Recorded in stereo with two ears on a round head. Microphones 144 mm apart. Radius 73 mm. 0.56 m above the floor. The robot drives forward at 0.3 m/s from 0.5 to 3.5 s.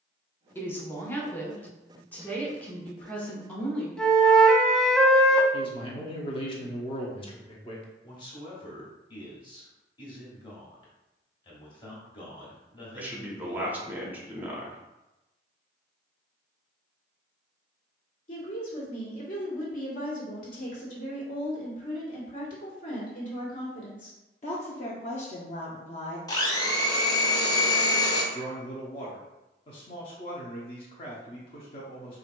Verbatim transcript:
It is long outlived. Today it can be present only. He is my only relation in the world, Mister Pickwick. Whatsoever is, is in God, and without God I nothing should be can the be. last man to deny. He agrees with me. It really would be advisable to take such a very old and prudent and practical friend into our confidence. That's a fair question, Blount replied. Drawing little water. A small squadron of these craft could be pushed up almost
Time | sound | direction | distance
0.6 | a woman speaking | 15° left (ahead or behind) | 0.9 m
4.0 | a flute | 5° left (ahead or behind) | 0.6 m
5.5 | a man speaking | 35° left (ahead or behind) | 1.0 m
8.0 | a man speaking | 30° left (ahead or behind) | 1.5 m
13.0 | a man speaking | 10° right (ahead or behind) | 1.0 m
18.3 | a woman speaking | 55° left (ahead or behind) | 1.9 m
24.4 | a woman speaking | 40° left (ahead or behind) | 0.8 m
26.3 | a blender | 25° left (ahead or behind) | 0.7 m
28.3 | a man speaking | 35° left (ahead or behind) | 0.8 m